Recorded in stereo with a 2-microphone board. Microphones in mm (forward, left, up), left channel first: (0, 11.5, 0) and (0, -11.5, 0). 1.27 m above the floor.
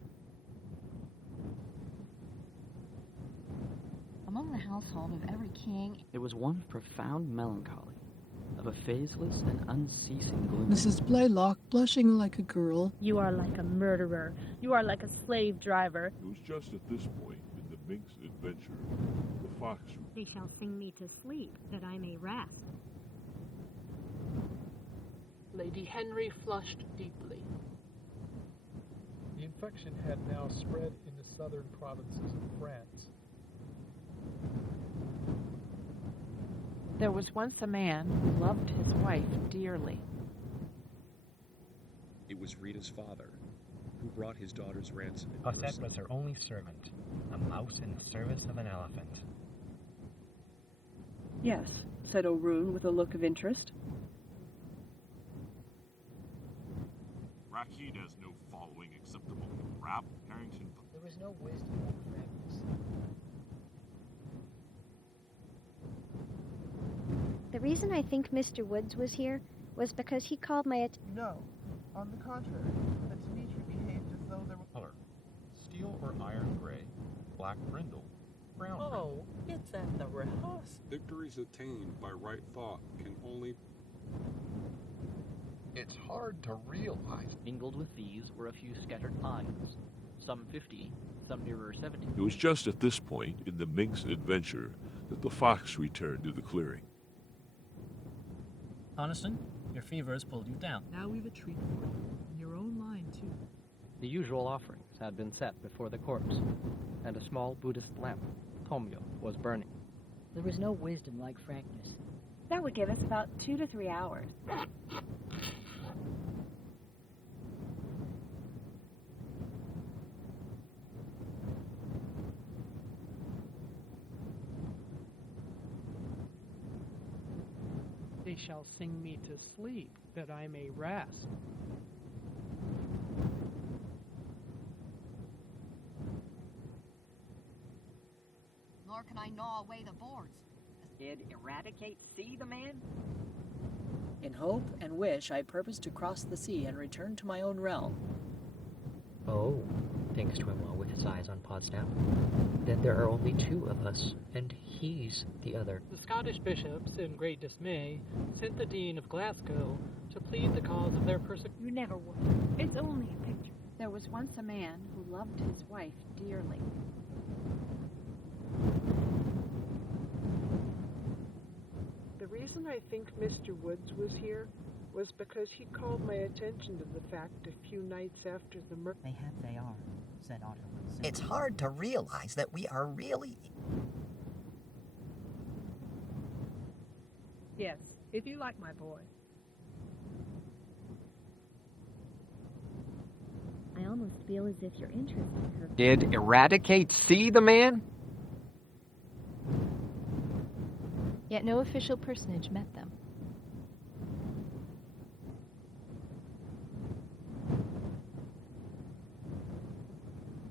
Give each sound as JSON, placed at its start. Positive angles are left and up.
{"t": 4.3, "sound": "a woman speaking", "side_deg": 45}
{"t": 6.1, "sound": "a man speaking", "side_deg": -55}
{"t": 10.7, "sound": "a woman speaking", "side_deg": -25}
{"t": 13.0, "sound": "a woman speaking", "side_deg": -70}
{"t": 16.2, "sound": "a man speaking", "side_deg": -25}
{"t": 20.1, "sound": "a woman speaking", "side_deg": 85}
{"t": 25.5, "sound": "a woman speaking", "side_deg": -50}
{"t": 29.4, "sound": "a man speaking", "side_deg": -50}
{"t": 37.0, "sound": "a woman speaking", "side_deg": -60}
{"t": 42.3, "sound": "a man speaking", "side_deg": 30}
{"t": 45.4, "sound": "a man speaking", "side_deg": 55}
{"t": 51.4, "sound": "a woman speaking", "side_deg": -65}
{"t": 57.5, "sound": "a man speaking", "side_deg": 25}
{"t": 60.9, "sound": "a man speaking", "side_deg": 35}
{"t": 67.5, "sound": "a woman speaking", "side_deg": 40}
{"t": 71.1, "sound": "a woman speaking", "side_deg": 20}
{"t": 74.7, "sound": "a man speaking", "side_deg": 40}
{"t": 78.8, "sound": "a woman speaking", "side_deg": 5}
{"t": 80.9, "sound": "a man speaking", "side_deg": 25}
{"t": 85.8, "sound": "a man speaking", "side_deg": -55}
{"t": 87.5, "sound": "a man speaking", "side_deg": -65}
{"t": 92.2, "sound": "a man speaking", "side_deg": 5}
{"t": 99.0, "sound": "a man speaking", "side_deg": -15}
{"t": 100.9, "sound": "a woman speaking", "side_deg": -15}
{"t": 104.0, "sound": "a man speaking", "side_deg": 65}
{"t": 110.3, "sound": "a man speaking", "side_deg": -55}
{"t": 112.5, "sound": "a woman speaking", "side_deg": 85}
{"t": 114.5, "sound": "a zipper", "side_deg": 60}
{"t": 128.2, "sound": "a woman speaking", "side_deg": -50}
{"t": 138.8, "sound": "a woman speaking", "side_deg": 20}
{"t": 141.0, "sound": "a man speaking", "side_deg": -65}
{"t": 144.2, "sound": "a man speaking", "side_deg": 5}
{"t": 149.3, "sound": "a man speaking", "side_deg": -55}
{"t": 155.9, "sound": "a man speaking", "side_deg": 55}
{"t": 161.6, "sound": "a woman speaking", "side_deg": 80}
{"t": 163.8, "sound": "a woman speaking", "side_deg": 55}
{"t": 172.2, "sound": "a woman speaking", "side_deg": -75}
{"t": 179.0, "sound": "a man speaking", "side_deg": 15}
{"t": 181.0, "sound": "a man speaking", "side_deg": 5}
{"t": 187.6, "sound": "a woman speaking", "side_deg": 65}
{"t": 193.8, "sound": "a woman speaking", "side_deg": 55}
{"t": 195.8, "sound": "a man speaking", "side_deg": -50}
{"t": 201.3, "sound": "a woman speaking", "side_deg": 40}